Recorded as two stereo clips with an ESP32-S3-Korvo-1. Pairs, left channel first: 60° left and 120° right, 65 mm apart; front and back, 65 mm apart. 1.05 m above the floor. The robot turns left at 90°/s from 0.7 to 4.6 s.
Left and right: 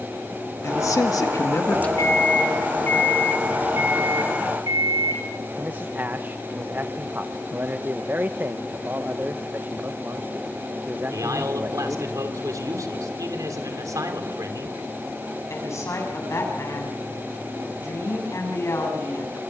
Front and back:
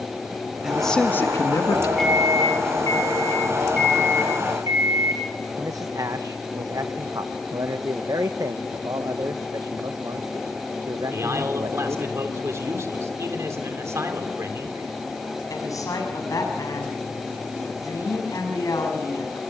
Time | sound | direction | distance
0.6 | a man speaking | 95° left | 1.8 m
2.0 | a microwave | 85° left | 3.5 m
5.6 | a man speaking | 175° right | 0.6 m
11.1 | a man speaking | 140° right | 3 m
15.5 | a woman speaking | 25° left | 8 m